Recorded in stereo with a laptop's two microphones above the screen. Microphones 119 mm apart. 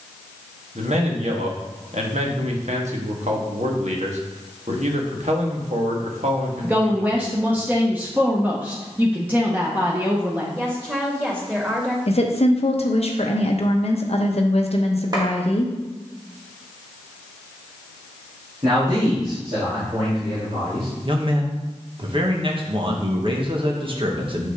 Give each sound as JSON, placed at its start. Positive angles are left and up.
{"t": 0.8, "sound": "a man speaking", "side_deg": -70, "distance_m": 1.3}
{"t": 6.6, "sound": "a woman speaking", "side_deg": -15, "distance_m": 1.0}
{"t": 10.6, "sound": "a woman speaking", "side_deg": -15, "distance_m": 2.5}
{"t": 12.1, "sound": "a woman speaking", "side_deg": 60, "distance_m": 0.8}
{"t": 15.1, "sound": "a clap", "side_deg": -35, "distance_m": 1.4}
{"t": 18.6, "sound": "a man speaking", "side_deg": -50, "distance_m": 2.5}
{"t": 21.1, "sound": "a man speaking", "side_deg": -45, "distance_m": 1.0}